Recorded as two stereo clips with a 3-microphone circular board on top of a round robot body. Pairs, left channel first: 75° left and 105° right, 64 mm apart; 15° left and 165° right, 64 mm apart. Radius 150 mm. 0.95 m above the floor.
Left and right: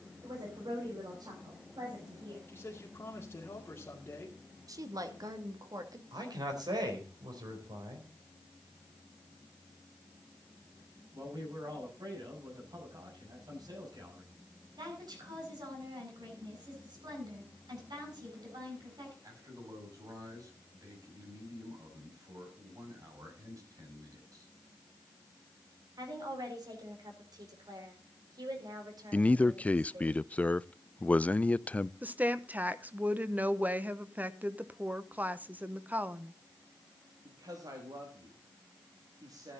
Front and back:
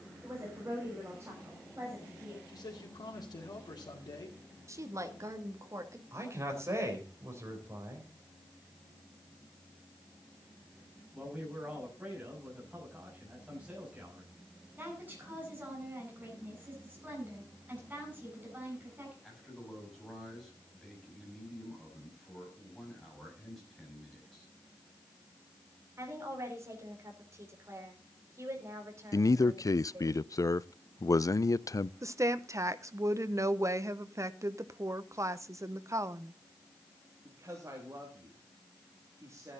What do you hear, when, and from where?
0.2 s a woman speaking: 110° right, 6.5 m
2.5 s a man speaking: 20° left, 2.5 m
4.7 s a woman speaking: 130° right, 2.5 m
6.1 s a man speaking: 115° right, 4 m
11.1 s a man speaking: 95° right, 6.5 m
14.8 s a woman speaking: 105° right, 8.5 m
19.2 s a man speaking: 70° right, 6.5 m
26.0 s a woman speaking: 120° right, 4.5 m
29.1 s a man speaking: 10° left, 0.6 m
32.0 s a woman speaking: 160° right, 1.1 m
37.2 s a woman speaking: 125° right, 3 m